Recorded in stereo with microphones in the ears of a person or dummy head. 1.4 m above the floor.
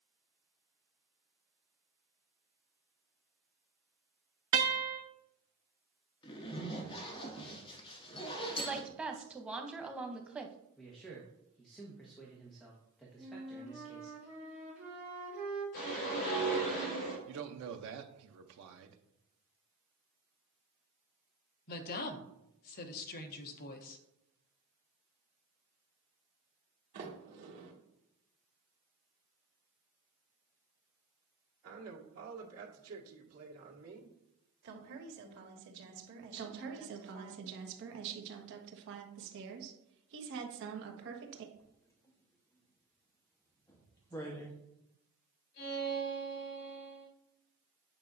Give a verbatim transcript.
He liked best to wander along the cliff. Reassured, he soon persuaded himself that the spectre in this case... You don't know that, he replied. Madame, said a stranger's voice. I know all about the trick you played on me. Don't hurry so, Polly, said Jasper. As Don't hurry so, Polly, said Jasper, as she jumped up to fly up the stairs. He's had some a perfect... Right.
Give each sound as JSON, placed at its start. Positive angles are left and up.
{"t": 4.5, "sound": "a guitar", "side_deg": -15, "distance_m": 0.6}
{"t": 6.2, "sound": "a zipper", "side_deg": 30, "distance_m": 1.1}
{"t": 8.6, "sound": "a woman speaking", "side_deg": -10, "distance_m": 0.7}
{"t": 10.8, "sound": "a man speaking", "side_deg": 5, "distance_m": 1.3}
{"t": 13.2, "sound": "a flute", "side_deg": -10, "distance_m": 2.5}
{"t": 15.7, "sound": "a whoosh", "side_deg": 50, "distance_m": 3.5}
{"t": 17.3, "sound": "a man speaking", "side_deg": -75, "distance_m": 0.7}
{"t": 21.7, "sound": "a woman speaking", "side_deg": 50, "distance_m": 0.8}
{"t": 26.9, "sound": "a sliding door", "side_deg": -45, "distance_m": 1.7}
{"t": 31.6, "sound": "a man speaking", "side_deg": -80, "distance_m": 1.8}
{"t": 34.6, "sound": "a woman speaking", "side_deg": -65, "distance_m": 1.6}
{"t": 36.4, "sound": "a woman speaking", "side_deg": -65, "distance_m": 1.3}
{"t": 41.5, "sound": "writing", "side_deg": 15, "distance_m": 1.1}
{"t": 45.6, "sound": "a violin", "side_deg": 55, "distance_m": 2.5}